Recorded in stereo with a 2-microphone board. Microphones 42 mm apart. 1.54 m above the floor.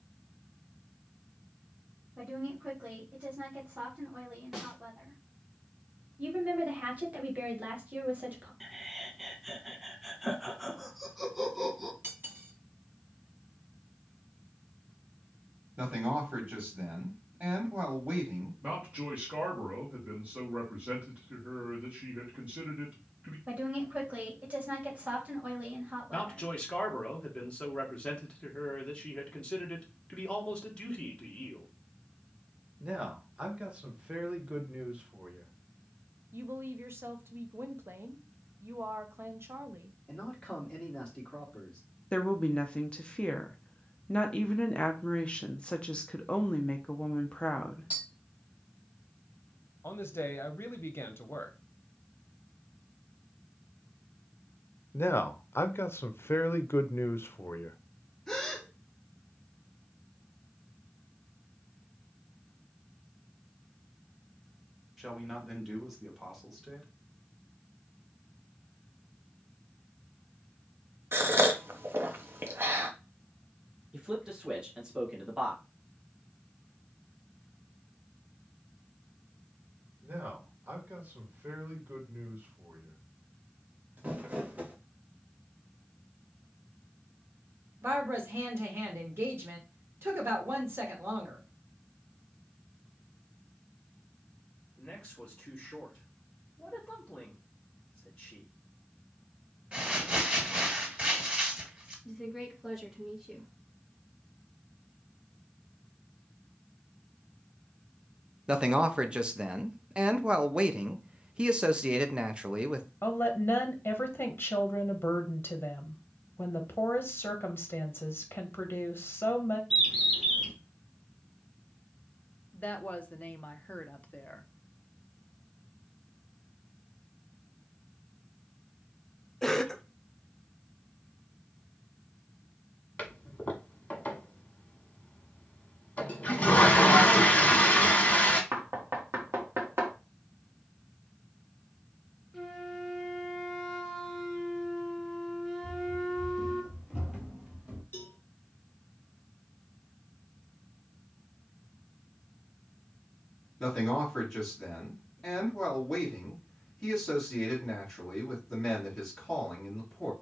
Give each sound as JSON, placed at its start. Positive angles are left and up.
{"t": 2.2, "sound": "a woman speaking", "side_deg": -30, "distance_m": 1.3}
{"t": 4.5, "sound": "a snare drum", "side_deg": -5, "distance_m": 2.5}
{"t": 6.2, "sound": "a woman speaking", "side_deg": -40, "distance_m": 1.4}
{"t": 8.6, "sound": "laughter", "side_deg": 0, "distance_m": 1.1}
{"t": 12.0, "sound": "cutlery clinking", "side_deg": -60, "distance_m": 2.0}
{"t": 15.8, "sound": "a man speaking", "side_deg": -45, "distance_m": 1.6}
{"t": 18.6, "sound": "a man speaking", "side_deg": -35, "distance_m": 2.0}
{"t": 23.5, "sound": "a woman speaking", "side_deg": -35, "distance_m": 2.5}
{"t": 26.1, "sound": "a man speaking", "side_deg": 25, "distance_m": 1.5}
{"t": 32.8, "sound": "a man speaking", "side_deg": -30, "distance_m": 1.5}
{"t": 36.3, "sound": "a woman speaking", "side_deg": -70, "distance_m": 0.8}
{"t": 40.1, "sound": "a man speaking", "side_deg": 20, "distance_m": 2.5}
{"t": 42.1, "sound": "a woman speaking", "side_deg": 25, "distance_m": 0.6}
{"t": 47.9, "sound": "tapping", "side_deg": -40, "distance_m": 1.6}
{"t": 49.8, "sound": "a man speaking", "side_deg": 70, "distance_m": 0.9}
{"t": 54.9, "sound": "a man speaking", "side_deg": 70, "distance_m": 0.6}
{"t": 58.3, "sound": "a gasp", "side_deg": 10, "distance_m": 0.9}
{"t": 65.0, "sound": "a man speaking", "side_deg": 0, "distance_m": 2.0}
{"t": 71.1, "sound": "a gasp", "side_deg": -65, "distance_m": 0.8}
{"t": 73.9, "sound": "a man speaking", "side_deg": -20, "distance_m": 1.7}
{"t": 80.0, "sound": "a man speaking", "side_deg": -45, "distance_m": 2.0}
{"t": 84.0, "sound": "crumpling", "side_deg": -40, "distance_m": 1.3}
{"t": 87.8, "sound": "a woman speaking", "side_deg": -70, "distance_m": 1.7}
{"t": 94.8, "sound": "a man speaking", "side_deg": 15, "distance_m": 1.8}
{"t": 99.7, "sound": "crumpling", "side_deg": -30, "distance_m": 1.7}
{"t": 102.0, "sound": "a woman speaking", "side_deg": -10, "distance_m": 2.0}
{"t": 108.5, "sound": "a man speaking", "side_deg": -25, "distance_m": 0.7}
{"t": 113.0, "sound": "a woman speaking", "side_deg": 60, "distance_m": 1.0}
{"t": 119.7, "sound": "a bird", "side_deg": -5, "distance_m": 1.6}
{"t": 122.5, "sound": "a woman speaking", "side_deg": 35, "distance_m": 0.7}
{"t": 129.4, "sound": "a cough", "side_deg": 10, "distance_m": 0.6}
{"t": 133.0, "sound": "a toilet flushing", "side_deg": 35, "distance_m": 1.2}
{"t": 138.5, "sound": "knocking", "side_deg": -70, "distance_m": 1.5}
{"t": 142.3, "sound": "a flute", "side_deg": 0, "distance_m": 0.8}
{"t": 145.6, "sound": "running footsteps", "side_deg": 15, "distance_m": 1.6}
{"t": 147.9, "sound": "a cowbell", "side_deg": 65, "distance_m": 1.4}
{"t": 153.6, "sound": "a man speaking", "side_deg": 15, "distance_m": 2.5}